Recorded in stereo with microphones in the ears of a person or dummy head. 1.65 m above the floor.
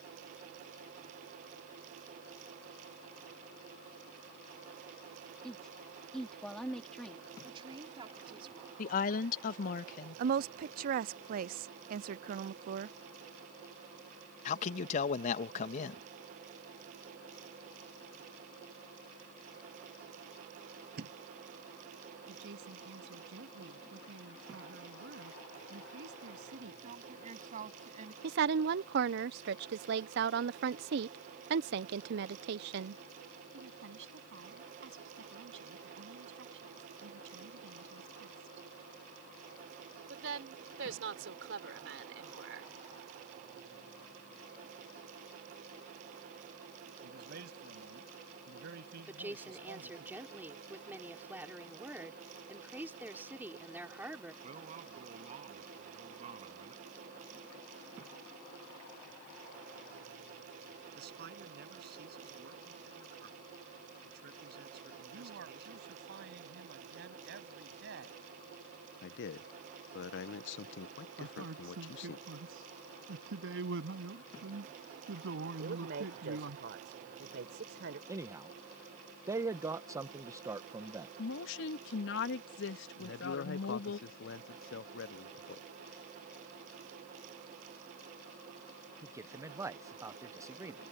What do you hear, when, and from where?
5.4 s a woman speaking: 5° left (ahead or behind)
7.4 s a woman speaking: 30° right (ahead or behind)
8.8 s a woman speaking: 55° left (ahead or behind)
10.2 s a woman speaking: 55° right (ahead or behind)
14.4 s a man speaking: 50° left (ahead or behind)
21.0 s a thud: 65° right (ahead or behind)
22.3 s a woman speaking: 75° right (ahead or behind)
26.8 s a woman speaking: 45° right (ahead or behind)
28.2 s a woman speaking: 70° right (ahead or behind)
33.5 s a woman speaking: 80° right
40.1 s a woman speaking: 85° right
47.0 s a man speaking: 65° right (ahead or behind)
49.1 s a woman speaking: 10° right (ahead or behind)
54.4 s a man speaking: 40° right (ahead or behind)
61.0 s a man speaking: 65° right (ahead or behind)
65.1 s a man speaking: 70° right (ahead or behind)
69.0 s a man speaking: 75° left (ahead or behind)
71.2 s a man speaking: 80° right
75.6 s a man speaking: 65° right (ahead or behind)
78.1 s a man speaking: 15° right (ahead or behind)
81.2 s a woman speaking: 85° left
83.0 s a man speaking: 80° left
89.0 s a man speaking: 15° right (ahead or behind)